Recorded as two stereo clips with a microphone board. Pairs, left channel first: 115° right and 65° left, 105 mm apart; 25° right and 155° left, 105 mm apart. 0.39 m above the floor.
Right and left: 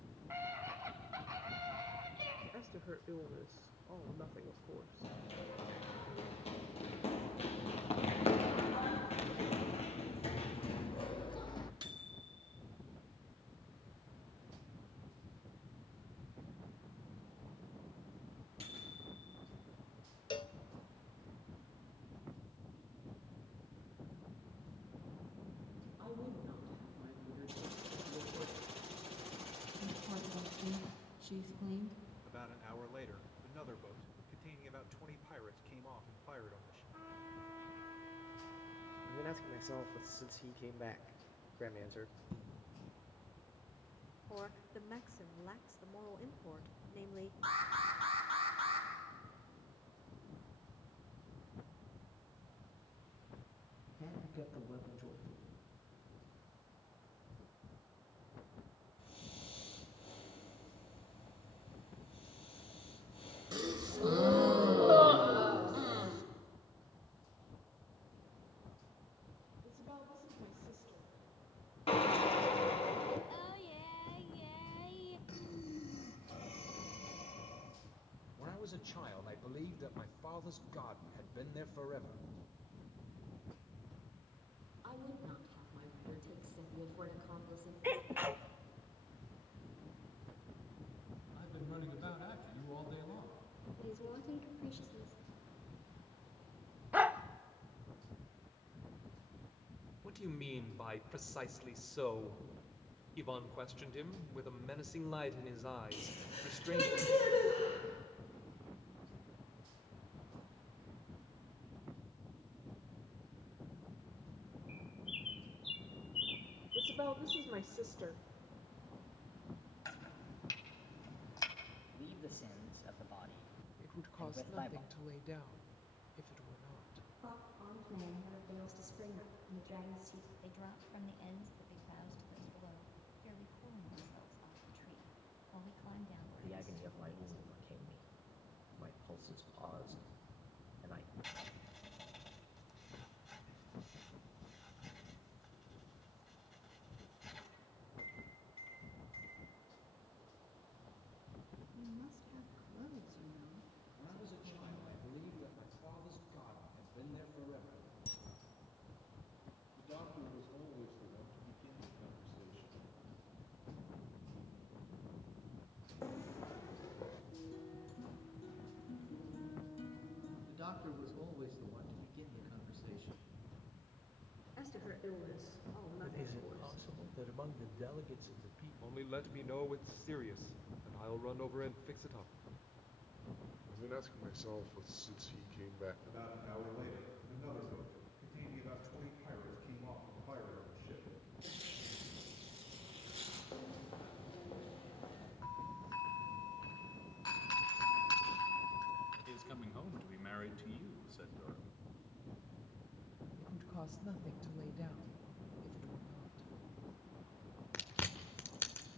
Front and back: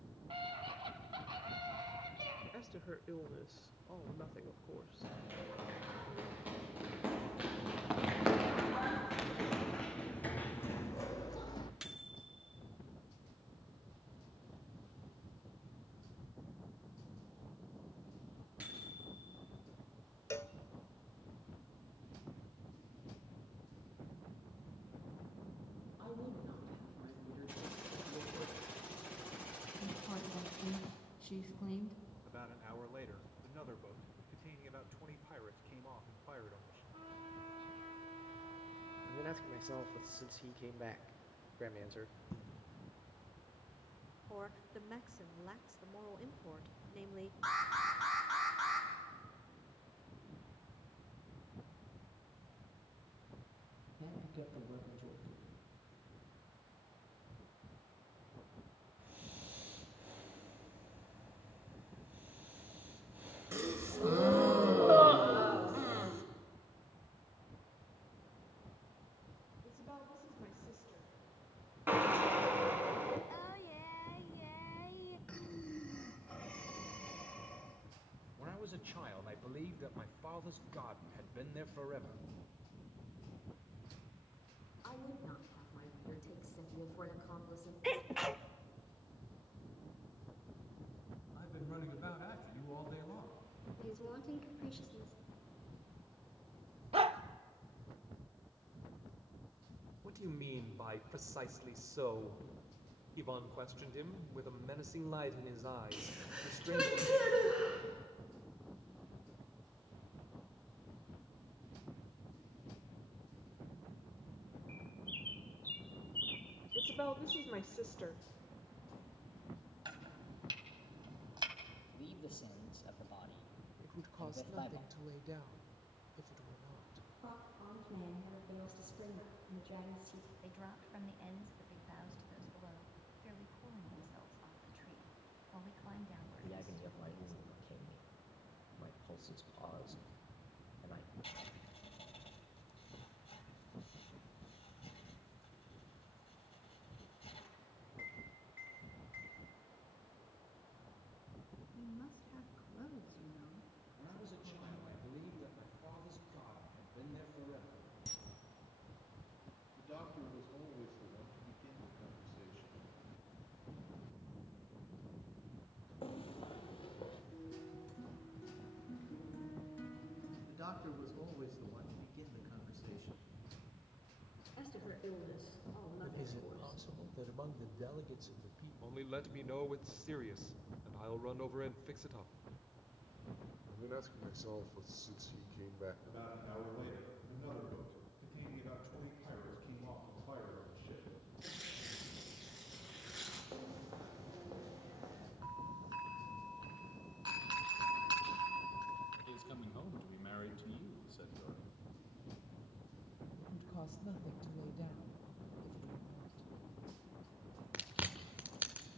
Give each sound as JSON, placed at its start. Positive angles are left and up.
{"t": 0.3, "sound": "a scream", "azimuth_deg": 130, "distance_m": 4.0}
{"t": 2.5, "sound": "a woman speaking", "azimuth_deg": 65, "distance_m": 0.9}
{"t": 5.0, "sound": "running footsteps", "azimuth_deg": -130, "distance_m": 4.5}
{"t": 11.8, "sound": "a microwave", "azimuth_deg": 75, "distance_m": 0.9}
{"t": 18.6, "sound": "a microwave", "azimuth_deg": 80, "distance_m": 5.5}
{"t": 20.3, "sound": "a cowbell", "azimuth_deg": -85, "distance_m": 0.6}
{"t": 26.0, "sound": "a woman speaking", "azimuth_deg": 110, "distance_m": 5.5}
{"t": 27.5, "sound": "typing on a keyboard", "azimuth_deg": 85, "distance_m": 9.0}
{"t": 29.8, "sound": "a woman speaking", "azimuth_deg": 55, "distance_m": 3.0}
{"t": 32.2, "sound": "a man speaking", "azimuth_deg": 140, "distance_m": 1.4}
{"t": 36.9, "sound": "a trumpet", "azimuth_deg": 130, "distance_m": 3.5}
{"t": 39.1, "sound": "a man speaking", "azimuth_deg": -145, "distance_m": 1.0}
{"t": 42.3, "sound": "an explosion", "azimuth_deg": 35, "distance_m": 1.9}
{"t": 44.3, "sound": "a woman speaking", "azimuth_deg": -125, "distance_m": 0.8}
{"t": 47.4, "sound": "an alarm", "azimuth_deg": 65, "distance_m": 5.0}
{"t": 54.0, "sound": "a man speaking", "azimuth_deg": -170, "distance_m": 4.5}
{"t": 59.0, "sound": "breathing", "azimuth_deg": -130, "distance_m": 2.5}
{"t": 63.5, "sound": "a gasp", "azimuth_deg": 100, "distance_m": 1.9}
{"t": 69.6, "sound": "a woman speaking", "azimuth_deg": 80, "distance_m": 10.0}
{"t": 71.9, "sound": "a drill", "azimuth_deg": -130, "distance_m": 3.0}
{"t": 73.3, "sound": "singing", "azimuth_deg": -85, "distance_m": 0.7}
{"t": 75.3, "sound": "breathing", "azimuth_deg": -100, "distance_m": 1.4}
{"t": 78.4, "sound": "a man speaking", "azimuth_deg": -135, "distance_m": 1.4}
{"t": 84.8, "sound": "a woman speaking", "azimuth_deg": 40, "distance_m": 3.5}
{"t": 87.8, "sound": "a sneeze", "azimuth_deg": 75, "distance_m": 0.8}
{"t": 91.3, "sound": "a man speaking", "azimuth_deg": -80, "distance_m": 4.5}
{"t": 93.8, "sound": "a woman speaking", "azimuth_deg": -110, "distance_m": 4.0}
{"t": 96.9, "sound": "a dog barking", "azimuth_deg": 140, "distance_m": 0.7}
{"t": 100.0, "sound": "a man speaking", "azimuth_deg": 160, "distance_m": 1.5}
{"t": 105.9, "sound": "a sneeze", "azimuth_deg": -120, "distance_m": 5.0}
{"t": 114.7, "sound": "a bird", "azimuth_deg": -95, "distance_m": 1.0}
{"t": 116.8, "sound": "a woman speaking", "azimuth_deg": 50, "distance_m": 1.1}
{"t": 119.8, "sound": "chopping", "azimuth_deg": -165, "distance_m": 1.9}
{"t": 121.9, "sound": "a man speaking", "azimuth_deg": -45, "distance_m": 2.0}
{"t": 123.8, "sound": "a woman speaking", "azimuth_deg": 175, "distance_m": 1.2}
{"t": 127.2, "sound": "a woman speaking", "azimuth_deg": 120, "distance_m": 5.5}
{"t": 130.4, "sound": "a woman speaking", "azimuth_deg": -125, "distance_m": 2.0}
{"t": 136.3, "sound": "a man speaking", "azimuth_deg": 10, "distance_m": 1.5}
{"t": 141.2, "sound": "writing", "azimuth_deg": -20, "distance_m": 2.5}
{"t": 148.0, "sound": "a microwave", "azimuth_deg": 85, "distance_m": 5.5}
{"t": 151.8, "sound": "a woman speaking", "azimuth_deg": 50, "distance_m": 3.0}
{"t": 154.0, "sound": "a man speaking", "azimuth_deg": -150, "distance_m": 6.5}
{"t": 158.1, "sound": "a camera shutter", "azimuth_deg": -115, "distance_m": 2.5}
{"t": 159.8, "sound": "a man speaking", "azimuth_deg": -105, "distance_m": 7.0}
{"t": 166.0, "sound": "footsteps", "azimuth_deg": -55, "distance_m": 2.0}
{"t": 167.3, "sound": "a guitar", "azimuth_deg": -95, "distance_m": 5.5}
{"t": 170.5, "sound": "a man speaking", "azimuth_deg": 100, "distance_m": 4.0}
{"t": 174.6, "sound": "a woman speaking", "azimuth_deg": -70, "distance_m": 3.0}
{"t": 176.0, "sound": "a man speaking", "azimuth_deg": 125, "distance_m": 1.8}
{"t": 178.8, "sound": "a man speaking", "azimuth_deg": -135, "distance_m": 1.0}
{"t": 183.7, "sound": "a man speaking", "azimuth_deg": 145, "distance_m": 1.4}
{"t": 186.0, "sound": "a man speaking", "azimuth_deg": 120, "distance_m": 9.0}
{"t": 191.4, "sound": "tearing paper", "azimuth_deg": 70, "distance_m": 4.5}
{"t": 193.5, "sound": "footsteps", "azimuth_deg": -150, "distance_m": 4.0}
{"t": 195.4, "sound": "a doorbell", "azimuth_deg": -160, "distance_m": 5.5}
{"t": 199.3, "sound": "a man speaking", "azimuth_deg": -30, "distance_m": 1.8}
{"t": 203.4, "sound": "a woman speaking", "azimuth_deg": -40, "distance_m": 1.5}
{"t": 207.7, "sound": "chewing", "azimuth_deg": -150, "distance_m": 1.4}